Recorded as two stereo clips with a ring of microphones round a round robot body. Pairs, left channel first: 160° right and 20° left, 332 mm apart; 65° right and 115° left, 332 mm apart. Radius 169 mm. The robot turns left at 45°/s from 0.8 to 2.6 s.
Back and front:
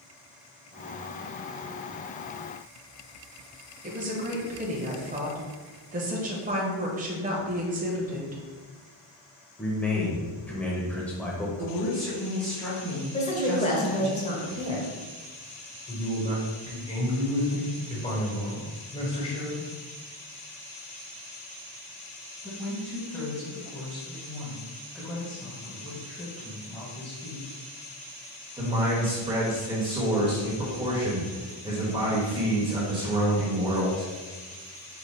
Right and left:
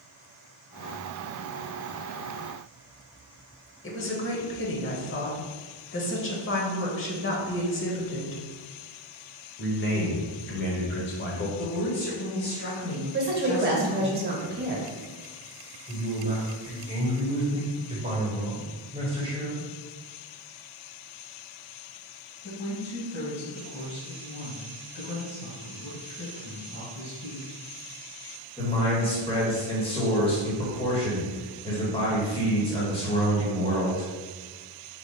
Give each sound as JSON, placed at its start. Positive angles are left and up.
{"t": 3.8, "sound": "a woman speaking", "azimuth_deg": -35, "distance_m": 1.1}
{"t": 9.6, "sound": "a man speaking", "azimuth_deg": -75, "distance_m": 1.0}
{"t": 11.6, "sound": "a woman speaking", "azimuth_deg": -85, "distance_m": 1.7}
{"t": 13.1, "sound": "a woman speaking", "azimuth_deg": 150, "distance_m": 1.1}
{"t": 15.9, "sound": "a man speaking", "azimuth_deg": 160, "distance_m": 1.5}
{"t": 22.4, "sound": "a woman speaking", "azimuth_deg": -75, "distance_m": 1.8}
{"t": 28.6, "sound": "a man speaking", "azimuth_deg": -25, "distance_m": 1.5}